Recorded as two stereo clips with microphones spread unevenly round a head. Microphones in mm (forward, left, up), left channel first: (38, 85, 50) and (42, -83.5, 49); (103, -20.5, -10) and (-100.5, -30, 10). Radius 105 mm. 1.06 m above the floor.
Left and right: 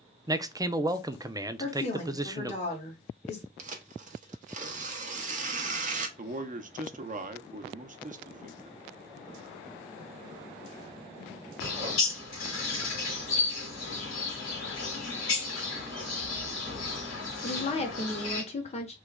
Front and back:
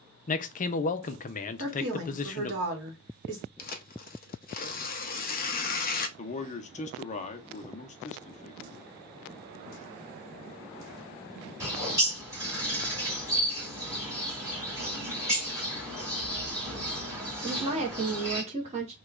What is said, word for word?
Next came a welcome command to Her take the feelings for her position of daughter is The warriors just arrived were the most distant figure. In my opinion, you are too conscious.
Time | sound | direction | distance
0.3 | a man speaking | 25° right | 0.5 m
1.6 | a woman speaking | 145° left | 1.5 m
3.6 | tearing paper | 45° right | 0.6 m
6.2 | a man speaking | 50° right | 0.7 m
11.6 | a bird | 110° left | 1.6 m
17.4 | a woman speaking | 125° left | 0.9 m